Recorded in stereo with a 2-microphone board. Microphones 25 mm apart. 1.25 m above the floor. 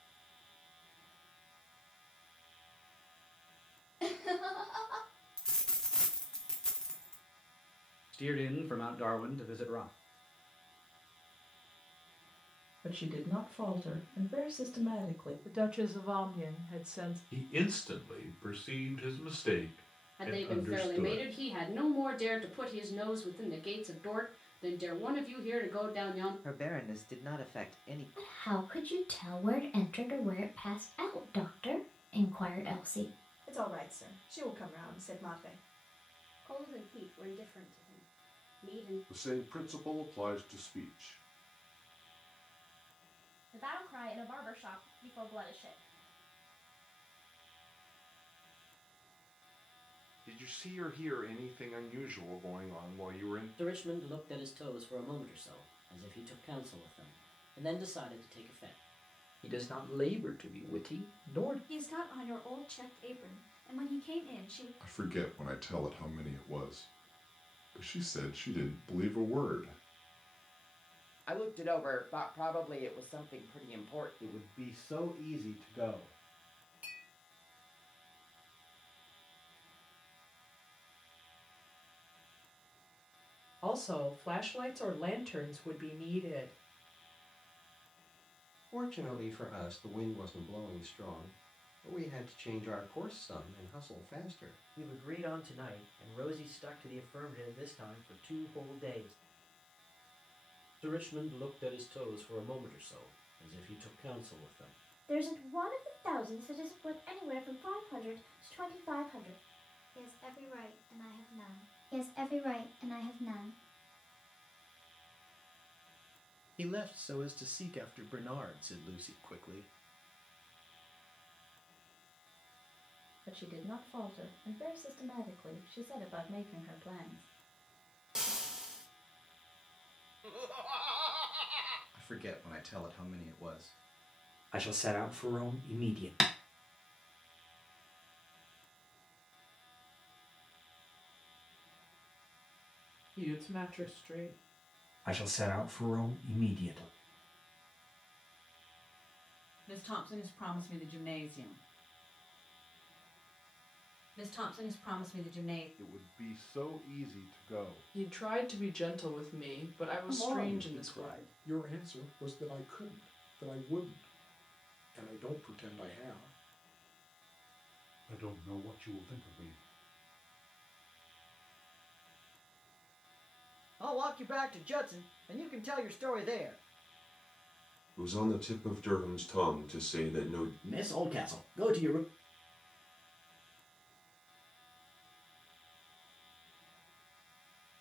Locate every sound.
4.0 s laughter: 25° left (ahead or behind), 0.7 m; by 5.1 s 20° right (ahead or behind), 0.9 m
5.4 s a dropped coin: 20° left (ahead or behind), 0.7 m
8.1 s a man speaking: 40° left (ahead or behind), 0.7 m
12.8 s a woman speaking: 40° right (ahead or behind), 1.1 m
15.4 s a woman speaking: 35° right (ahead or behind), 0.6 m
17.3 s a man speaking: 40° left (ahead or behind), 1.0 m
20.2 s a woman speaking: centre (ahead or behind), 1.1 m
26.4 s a man speaking: 30° left (ahead or behind), 0.5 m
28.2 s a woman speaking: 65° left (ahead or behind), 1.0 m
33.5 s a woman speaking: 5° right (ahead or behind), 1.1 m
36.5 s a woman speaking: 20° right (ahead or behind), 0.9 m
39.1 s a man speaking: 10° right (ahead or behind), 0.7 m
43.5 s a woman speaking: 80° right, 1.0 m
50.3 s a man speaking: 55° right (ahead or behind), 0.6 m
53.6 s a man speaking: 30° right (ahead or behind), 0.9 m
59.4 s a man speaking: 30° left (ahead or behind), 0.7 m
61.7 s a woman speaking: 45° left (ahead or behind), 1.0 m
64.8 s a man speaking: centre (ahead or behind), 0.6 m
71.3 s a woman speaking: 75° left (ahead or behind), 0.6 m
74.2 s a man speaking: 30° left (ahead or behind), 0.8 m
76.8 s a clink: 60° right (ahead or behind), 1.2 m
83.6 s a woman speaking: 10° left (ahead or behind), 1.4 m
88.7 s a man speaking: 25° left (ahead or behind), 1.1 m
94.8 s a man speaking: 55° right (ahead or behind), 1.3 m
100.8 s a man speaking: 55° right (ahead or behind), 1.2 m
105.1 s a woman speaking: 65° right (ahead or behind), 1.2 m
110.0 s a woman speaking: 65° left (ahead or behind), 1.0 m
111.9 s a woman speaking: 10° right (ahead or behind), 1.1 m
116.6 s a man speaking: 60° right (ahead or behind), 0.5 m
123.3 s a woman speaking: 70° right (ahead or behind), 1.0 m
128.2 s frying: 25° right (ahead or behind), 0.5 m
130.2 s laughter: 55° right (ahead or behind), 0.5 m
131.9 s a man speaking: 15° right (ahead or behind), 0.8 m
134.5 s a man speaking: 30° right (ahead or behind), 0.9 m
136.2 s tapping: 15° right (ahead or behind), 0.5 m
143.2 s a woman speaking: 5° left (ahead or behind), 1.0 m
145.1 s a man speaking: 10° left (ahead or behind), 1.6 m
149.7 s a woman speaking: 90° left, 1.3 m
154.2 s a woman speaking: 15° right (ahead or behind), 1.2 m
155.8 s a man speaking: 40° left (ahead or behind), 0.5 m
157.9 s a woman speaking: 25° left (ahead or behind), 1.1 m
160.1 s a man speaking: 5° right (ahead or behind), 0.8 m
161.4 s a man speaking: 10° right (ahead or behind), 0.9 m
168.1 s a man speaking: 65° right (ahead or behind), 1.2 m
173.8 s a man speaking: 50° right (ahead or behind), 0.6 m
178.0 s a man speaking: 30° left (ahead or behind), 1.1 m
180.6 s a man speaking: 50° right (ahead or behind), 0.6 m